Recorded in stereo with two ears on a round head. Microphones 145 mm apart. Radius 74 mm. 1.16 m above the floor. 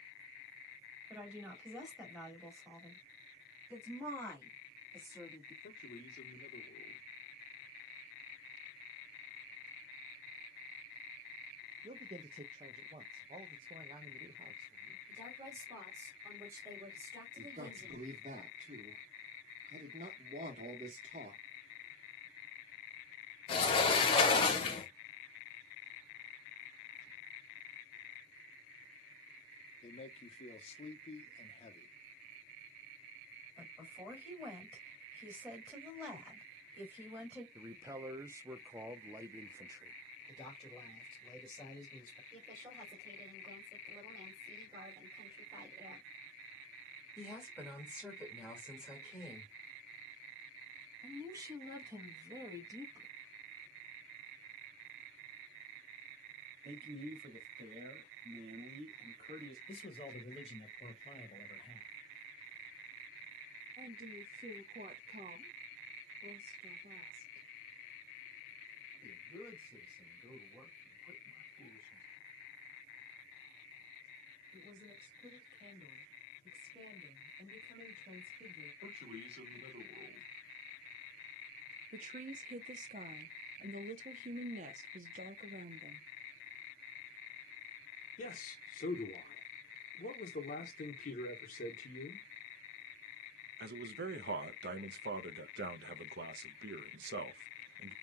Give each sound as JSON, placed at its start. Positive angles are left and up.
{"t": 1.1, "sound": "a woman speaking", "side_deg": -10, "distance_m": 2.5}
{"t": 3.7, "sound": "a woman speaking", "side_deg": 5, "distance_m": 1.8}
{"t": 5.6, "sound": "a man speaking", "side_deg": 70, "distance_m": 1.2}
{"t": 11.8, "sound": "a man speaking", "side_deg": -35, "distance_m": 0.6}
{"t": 15.1, "sound": "a woman speaking", "side_deg": -20, "distance_m": 2.5}
{"t": 17.4, "sound": "a man speaking", "side_deg": -40, "distance_m": 1.1}
{"t": 23.5, "sound": "a sliding door", "side_deg": 30, "distance_m": 0.8}
{"t": 29.8, "sound": "a man speaking", "side_deg": 40, "distance_m": 0.9}
{"t": 33.6, "sound": "a woman speaking", "side_deg": -15, "distance_m": 2.5}
{"t": 37.5, "sound": "a man speaking", "side_deg": -20, "distance_m": 0.5}
{"t": 40.3, "sound": "a man speaking", "side_deg": 5, "distance_m": 1.6}
{"t": 42.3, "sound": "a woman speaking", "side_deg": -15, "distance_m": 3.0}
{"t": 47.2, "sound": "a woman speaking", "side_deg": -5, "distance_m": 2.0}
{"t": 51.0, "sound": "a woman speaking", "side_deg": -20, "distance_m": 1.5}
{"t": 56.6, "sound": "a man speaking", "side_deg": -70, "distance_m": 2.0}
{"t": 59.7, "sound": "a man speaking", "side_deg": 30, "distance_m": 1.0}
{"t": 63.8, "sound": "a woman speaking", "side_deg": -40, "distance_m": 0.8}
{"t": 68.9, "sound": "a man speaking", "side_deg": -10, "distance_m": 2.5}
{"t": 74.5, "sound": "a woman speaking", "side_deg": -35, "distance_m": 2.5}
{"t": 78.8, "sound": "a man speaking", "side_deg": -40, "distance_m": 3.0}
{"t": 81.9, "sound": "a woman speaking", "side_deg": -50, "distance_m": 0.7}
{"t": 88.2, "sound": "a man speaking", "side_deg": 55, "distance_m": 1.0}
{"t": 93.6, "sound": "a man speaking", "side_deg": -75, "distance_m": 0.7}